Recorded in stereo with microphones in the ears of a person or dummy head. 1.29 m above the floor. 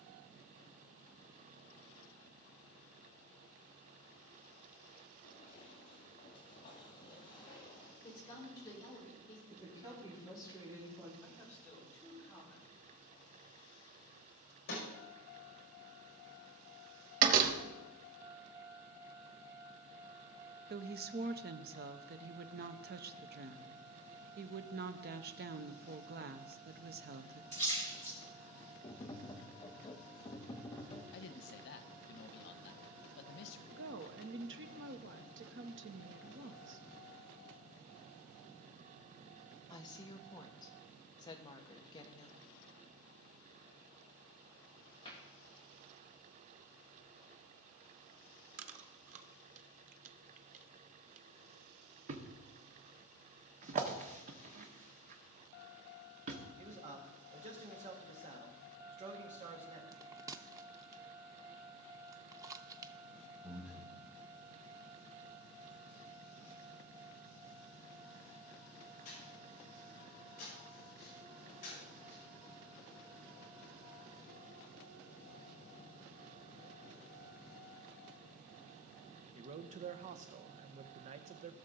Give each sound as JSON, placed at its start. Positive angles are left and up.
{"t": 5.2, "sound": "footsteps", "side_deg": 45, "distance_m": 2.5}
{"t": 8.0, "sound": "a woman speaking", "side_deg": 20, "distance_m": 4.0}
{"t": 9.5, "sound": "a woman speaking", "side_deg": -15, "distance_m": 4.0}
{"t": 11.2, "sound": "a man speaking", "side_deg": 10, "distance_m": 4.5}
{"t": 14.7, "sound": "a snare drum", "side_deg": 60, "distance_m": 5.0}
{"t": 17.2, "sound": "a door slam", "side_deg": -50, "distance_m": 1.5}
{"t": 20.7, "sound": "a woman speaking", "side_deg": -45, "distance_m": 0.6}
{"t": 27.5, "sound": "a splash", "side_deg": -30, "distance_m": 2.5}
{"t": 28.8, "sound": "tapping", "side_deg": 25, "distance_m": 0.7}
{"t": 31.1, "sound": "a man speaking", "side_deg": 60, "distance_m": 0.9}
{"t": 33.7, "sound": "a woman speaking", "side_deg": -55, "distance_m": 0.8}
{"t": 39.7, "sound": "a woman speaking", "side_deg": 25, "distance_m": 1.1}
{"t": 45.0, "sound": "a cupboard door", "side_deg": 25, "distance_m": 2.5}
{"t": 48.6, "sound": "chewing", "side_deg": -45, "distance_m": 0.9}
{"t": 52.1, "sound": "a thud", "side_deg": -40, "distance_m": 1.2}
{"t": 56.6, "sound": "a man speaking", "side_deg": -30, "distance_m": 1.6}
{"t": 59.9, "sound": "a bell", "side_deg": -20, "distance_m": 0.5}
{"t": 63.4, "sound": "breathing", "side_deg": 0, "distance_m": 2.0}
{"t": 69.0, "sound": "breathing", "side_deg": 55, "distance_m": 6.5}
{"t": 79.3, "sound": "a man speaking", "side_deg": -35, "distance_m": 0.6}